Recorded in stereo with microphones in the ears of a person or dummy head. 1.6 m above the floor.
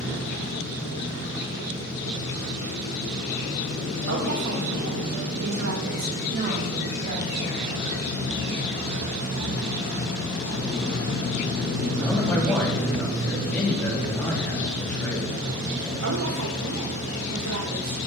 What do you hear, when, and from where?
4.1 s a woman speaking: 60° right (ahead or behind), 2 m
6.3 s a woman speaking: 50° right (ahead or behind), 3 m
12.0 s a man speaking: 5° left (ahead or behind), 3 m
16.0 s a woman speaking: 75° right (ahead or behind), 1.3 m